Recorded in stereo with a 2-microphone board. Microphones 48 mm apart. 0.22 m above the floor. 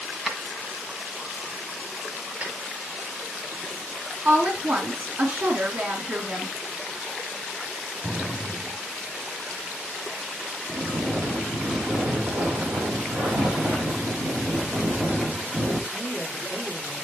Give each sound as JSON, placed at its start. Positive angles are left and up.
{"t": 0.2, "sound": "keys jangling", "side_deg": -5, "distance_m": 1.2}
{"t": 4.2, "sound": "a woman speaking", "side_deg": -40, "distance_m": 2.0}
{"t": 8.0, "sound": "an explosion", "side_deg": -20, "distance_m": 1.4}
{"t": 10.7, "sound": "snoring", "side_deg": -70, "distance_m": 7.0}
{"t": 15.9, "sound": "a woman speaking", "side_deg": -50, "distance_m": 5.0}